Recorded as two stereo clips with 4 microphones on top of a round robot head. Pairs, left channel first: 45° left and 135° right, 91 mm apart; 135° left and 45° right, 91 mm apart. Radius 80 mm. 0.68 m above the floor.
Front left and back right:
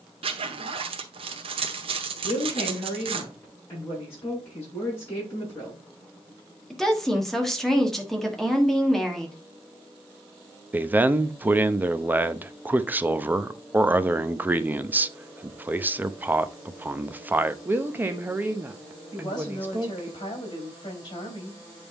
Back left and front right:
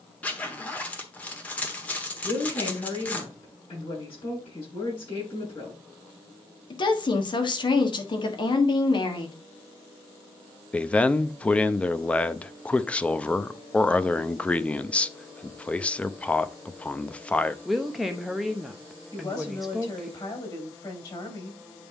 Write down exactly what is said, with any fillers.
Will came hurrying up, and when he spoke, his words gave them a thrill. It does seem so strange to think of Anne being married. They then put in their lead, quicksilver, or other ingredients, and placed their pot upon the fire. Will came hurrying up, he and was when a he military spoke, pilot in the French army.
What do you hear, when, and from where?
0.2 s a zipper: 150° right, 1.3 m
2.2 s a woman speaking: 110° left, 6.5 m
6.7 s a woman speaking: 130° left, 1.5 m
10.7 s a man speaking: 170° right, 0.6 m
17.6 s a woman speaking: 130° right, 0.8 m
19.1 s a woman speaking: 85° left, 3.5 m